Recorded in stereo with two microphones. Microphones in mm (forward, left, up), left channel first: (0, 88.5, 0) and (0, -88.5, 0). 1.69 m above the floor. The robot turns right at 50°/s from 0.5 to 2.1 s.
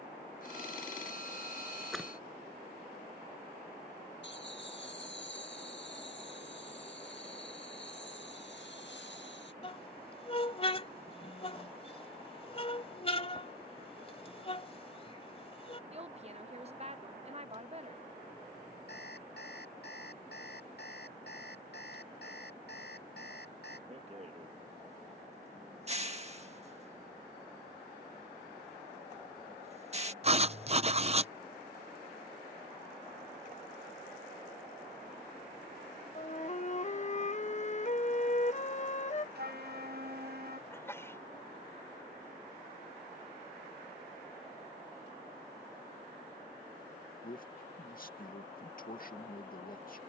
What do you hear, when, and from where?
1.8 s a splash: 5° left (ahead or behind); by 2.1 s 5° right (ahead or behind)
4.2 s laughter: 85° left
9.6 s a squeak: 35° left (ahead or behind)
15.9 s a woman speaking: 35° right (ahead or behind)
18.9 s an alarm clock: 70° left (ahead or behind)
23.9 s a rattle: 35° right (ahead or behind)
30.2 s writing: 35° right (ahead or behind)
36.1 s a flute: 40° left (ahead or behind)
39.4 s a flute: 65° right (ahead or behind)
40.7 s a sneeze: 15° left (ahead or behind)
47.2 s a man speaking: 55° left (ahead or behind)